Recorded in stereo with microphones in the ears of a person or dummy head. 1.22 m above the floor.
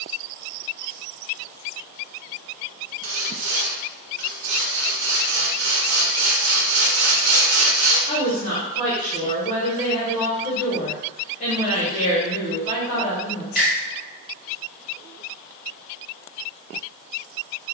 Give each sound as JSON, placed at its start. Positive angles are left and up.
{"t": 3.0, "sound": "sawing", "side_deg": -80, "distance_m": 1.0}
{"t": 8.1, "sound": "a woman speaking", "side_deg": 35, "distance_m": 1.2}
{"t": 13.6, "sound": "a finger snap", "side_deg": 0, "distance_m": 1.8}